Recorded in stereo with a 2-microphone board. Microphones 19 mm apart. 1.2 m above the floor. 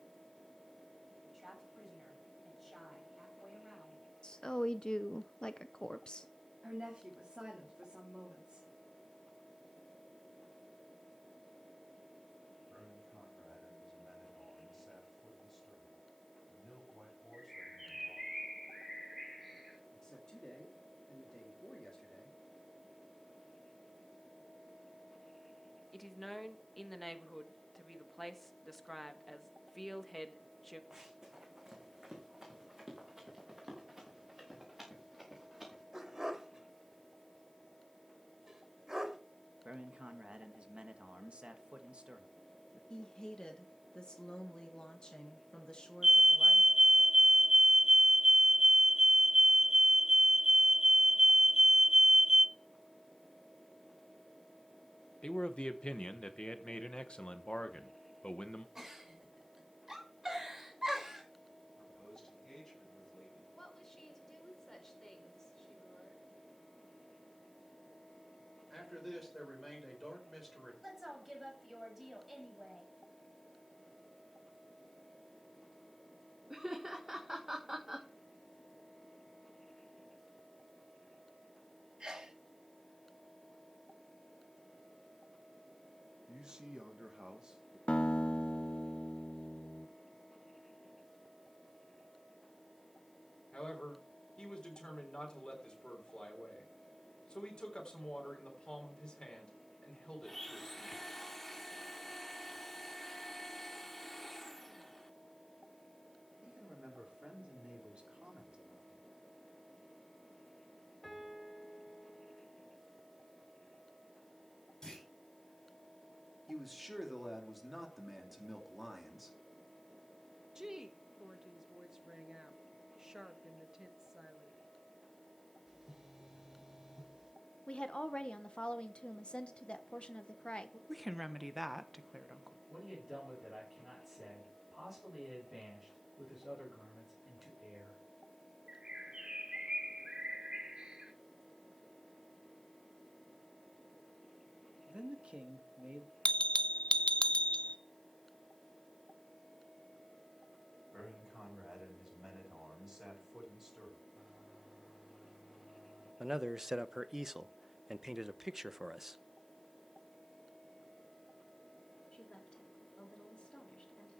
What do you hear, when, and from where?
1.2 s a woman speaking: 5° left (ahead or behind), 7.5 m
4.2 s a woman speaking: 45° left (ahead or behind), 0.6 m
6.6 s a woman speaking: 50° right (ahead or behind), 2 m
12.7 s a man speaking: 5° left (ahead or behind), 8.5 m
17.3 s a bird: centre (ahead or behind), 6 m
19.9 s a man speaking: 35° left (ahead or behind), 2 m
25.9 s a woman speaking: 10° left (ahead or behind), 1.3 m
30.9 s running footsteps: 30° right (ahead or behind), 4 m; by 35.8 s 10° right (ahead or behind), 7.5 m
35.9 s a dog barking: 30° right (ahead or behind), 1.7 m
39.6 s a man speaking: 70° right (ahead or behind), 1.6 m
42.9 s a woman speaking: 45° left (ahead or behind), 1.5 m
46.0 s a fire alarm: 30° right (ahead or behind), 0.9 m
55.2 s a man speaking: 60° left (ahead or behind), 1.2 m
58.8 s a giggle: 20° right (ahead or behind), 6 m
61.6 s a man speaking: 30° left (ahead or behind), 8 m
63.5 s a woman speaking: 20° left (ahead or behind), 4 m
68.7 s a man speaking: 10° left (ahead or behind), 5.5 m
70.8 s a woman speaking: 5° right (ahead or behind), 7.5 m
76.5 s laughter: 30° right (ahead or behind), 1.6 m
82.0 s a sneeze: 45° right (ahead or behind), 2 m
86.3 s a man speaking: 40° right (ahead or behind), 1.5 m
87.9 s a guitar: 70° left (ahead or behind), 0.5 m
93.5 s a man speaking: 50° left (ahead or behind), 3.5 m
100.2 s a blender: 20° left (ahead or behind), 1.4 m
106.4 s a man speaking: 70° right (ahead or behind), 4 m
111.0 s a piano: 10° left (ahead or behind), 2.5 m
114.8 s a clunk: 40° left (ahead or behind), 5.5 m
116.5 s a man speaking: 5° right (ahead or behind), 2.5 m
120.5 s a woman speaking: 35° right (ahead or behind), 1.4 m
125.7 s a phone buzzing: 20° right (ahead or behind), 2.5 m
127.7 s a woman speaking: 65° left (ahead or behind), 1.0 m
130.9 s a woman speaking: centre (ahead or behind), 1.1 m
132.7 s a man speaking: 15° right (ahead or behind), 7 m
138.7 s a bird: 50° right (ahead or behind), 2 m
144.9 s a man speaking: 70° right (ahead or behind), 1.5 m
146.2 s a bell: 70° left (ahead or behind), 0.6 m
150.9 s a man speaking: 30° right (ahead or behind), 5.5 m
154.2 s a microwave: 45° right (ahead or behind), 4 m
156.2 s a man speaking: 20° right (ahead or behind), 0.5 m
162.1 s a woman speaking: 60° left (ahead or behind), 3.5 m